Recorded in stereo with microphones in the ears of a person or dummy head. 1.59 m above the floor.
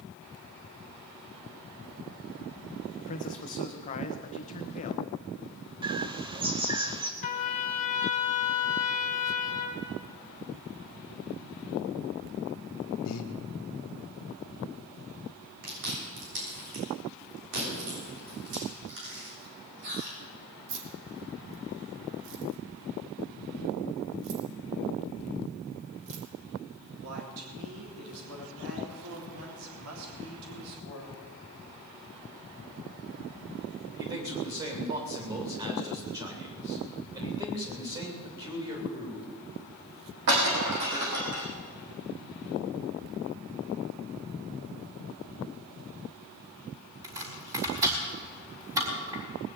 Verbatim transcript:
The princess was so surprised that she turned pale. With the same thought symbols as does the Chinese, and he thinks in the same peculiar groove.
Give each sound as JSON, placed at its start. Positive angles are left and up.
{"t": 3.0, "sound": "a man speaking", "side_deg": 35, "distance_m": 1.4}
{"t": 5.8, "sound": "a bird", "side_deg": -20, "distance_m": 0.8}
{"t": 7.2, "sound": "a trumpet", "side_deg": 30, "distance_m": 2.0}
{"t": 13.1, "sound": "breathing", "side_deg": 75, "distance_m": 1.4}
{"t": 15.6, "sound": "chewing", "side_deg": -60, "distance_m": 7.0}
{"t": 20.7, "sound": "keys jangling", "side_deg": -65, "distance_m": 2.0}
{"t": 27.0, "sound": "a woman speaking", "side_deg": -80, "distance_m": 3.0}
{"t": 34.0, "sound": "a man speaking", "side_deg": -25, "distance_m": 3.0}
{"t": 40.3, "sound": "breaking glass", "side_deg": -50, "distance_m": 3.5}
{"t": 47.0, "sound": "chopping", "side_deg": -15, "distance_m": 4.0}